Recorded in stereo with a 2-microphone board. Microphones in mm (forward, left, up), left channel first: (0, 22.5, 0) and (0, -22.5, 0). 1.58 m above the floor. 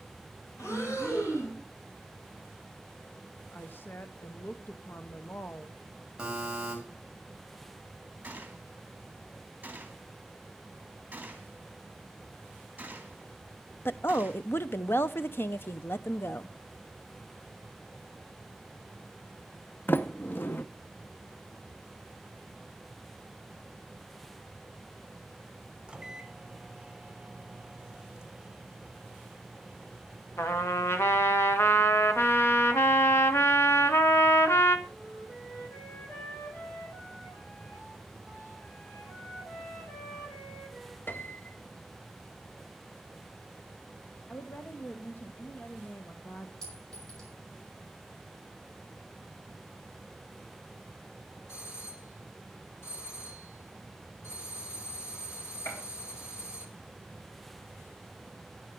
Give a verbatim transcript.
I sat and looked upon them all. But oh, it would have been well for the king if he had let them go. I would rather you had mentioned any other name or God.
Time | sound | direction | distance
0.6 | breathing | 80° left | 5 m
3.5 | a woman speaking | 45° left (ahead or behind) | 0.7 m
6.2 | a buzzer | 20° right (ahead or behind) | 5 m
8.2 | a gunshot | 30° right (ahead or behind) | 2.5 m
13.8 | a woman speaking | 50° left (ahead or behind) | 0.6 m
19.9 | a sliding door | 45° left (ahead or behind) | 0.7 m
25.9 | a microwave | 20° right (ahead or behind) | 0.7 m
30.4 | a trumpet | 65° left (ahead or behind) | 1.2 m
34.9 | a flute | 60° left (ahead or behind) | 7 m
41.1 | a piano | 45° left (ahead or behind) | 0.8 m
44.3 | a woman speaking | 45° left (ahead or behind) | 1.0 m
46.6 | a clink | 15° left (ahead or behind) | 5.5 m
51.5 | a doorbell | 65° left (ahead or behind) | 3 m
55.6 | a gunshot | 85° left | 4 m